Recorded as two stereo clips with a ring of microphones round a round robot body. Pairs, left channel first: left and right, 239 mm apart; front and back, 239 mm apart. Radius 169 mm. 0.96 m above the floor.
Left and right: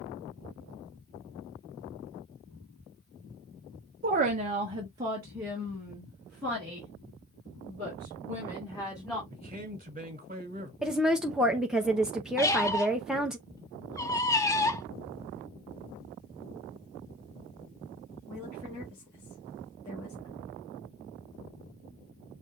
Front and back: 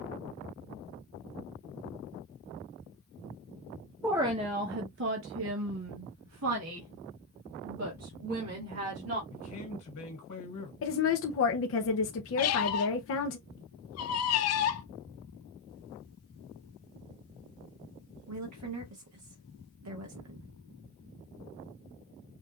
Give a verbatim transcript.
Coronel had thought him funny, but women had not. We came to Banquet River. It is most important because it is to purify the very fountain. We looked for nervousness. There was none.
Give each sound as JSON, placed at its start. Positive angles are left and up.
{"t": 4.0, "sound": "a woman speaking", "azimuth_deg": -100, "distance_m": 0.6}
{"t": 9.3, "sound": "a man speaking", "azimuth_deg": -35, "distance_m": 1.9}
{"t": 10.8, "sound": "a woman speaking", "azimuth_deg": -5, "distance_m": 0.8}
{"t": 12.4, "sound": "a squeak", "azimuth_deg": 10, "distance_m": 0.6}
{"t": 18.3, "sound": "a woman speaking", "azimuth_deg": 175, "distance_m": 1.1}